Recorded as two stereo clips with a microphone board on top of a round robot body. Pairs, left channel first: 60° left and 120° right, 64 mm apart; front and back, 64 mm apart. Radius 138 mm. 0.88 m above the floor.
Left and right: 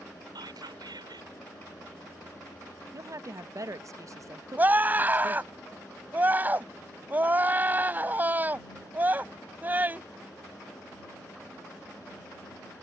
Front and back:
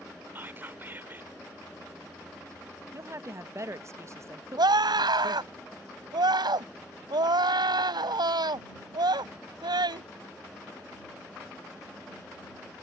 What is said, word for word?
You'll have to have better excuses than cooking. Ah! Ah! Ah! Ah! Hey!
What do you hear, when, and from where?
0.3 s whispering: 120° right
2.9 s a woman speaking: 145° right
4.6 s a scream: 175° left